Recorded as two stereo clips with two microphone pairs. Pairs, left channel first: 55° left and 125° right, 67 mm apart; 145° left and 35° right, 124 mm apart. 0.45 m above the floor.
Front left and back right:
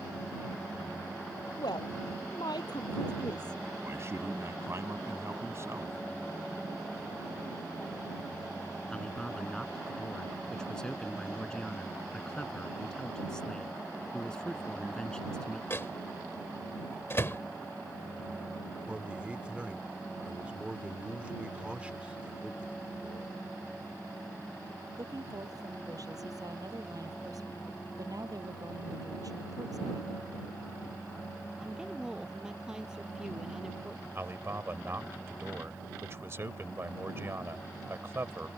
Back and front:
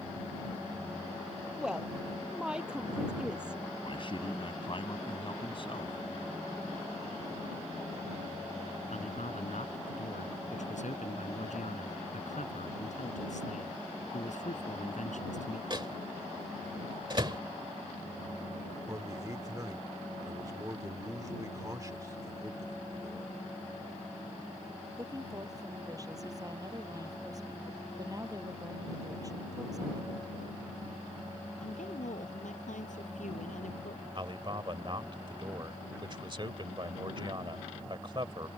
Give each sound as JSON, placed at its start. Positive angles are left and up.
{"t": 1.6, "sound": "a woman speaking", "azimuth_deg": 50}
{"t": 3.8, "sound": "a man speaking", "azimuth_deg": -170}
{"t": 8.9, "sound": "a man speaking", "azimuth_deg": 135}
{"t": 15.7, "sound": "a microwave", "azimuth_deg": 15}
{"t": 18.9, "sound": "a man speaking", "azimuth_deg": -65}
{"t": 25.0, "sound": "a woman speaking", "azimuth_deg": -95}
{"t": 31.6, "sound": "a woman speaking", "azimuth_deg": 155}
{"t": 34.1, "sound": "a man speaking", "azimuth_deg": -75}